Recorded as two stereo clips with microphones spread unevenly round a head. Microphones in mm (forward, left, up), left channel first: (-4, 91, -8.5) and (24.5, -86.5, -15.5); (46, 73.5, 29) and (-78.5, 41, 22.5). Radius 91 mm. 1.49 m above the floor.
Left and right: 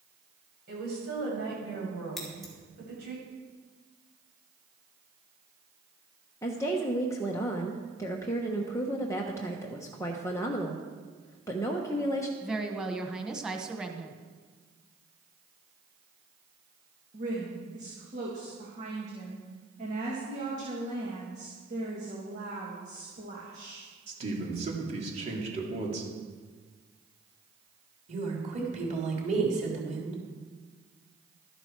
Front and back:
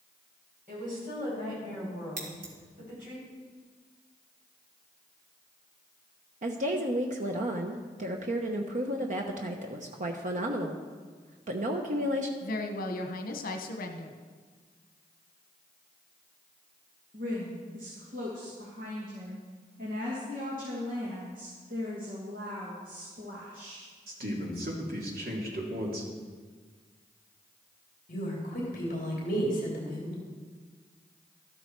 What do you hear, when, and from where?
0.7 s a woman speaking: 120° right, 7 m
2.2 s scissors: 170° right, 3 m
6.4 s a woman speaking: 175° left, 1.0 m
12.4 s a woman speaking: 5° left, 1.3 m
17.1 s a woman speaking: 135° right, 2.5 m
24.1 s a man speaking: 140° right, 2.5 m
28.1 s a woman speaking: 30° right, 3.5 m